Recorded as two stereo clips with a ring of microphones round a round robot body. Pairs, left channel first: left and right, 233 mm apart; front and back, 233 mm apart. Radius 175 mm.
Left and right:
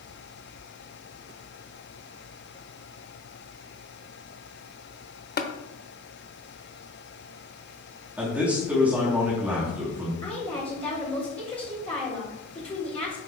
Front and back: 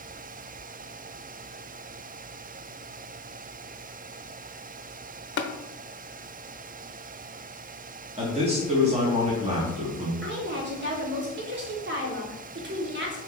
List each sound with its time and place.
5.4 s tapping: 40° left, 0.7 m
8.2 s a man speaking: 165° right, 1.3 m
10.2 s a woman speaking: 155° left, 1.5 m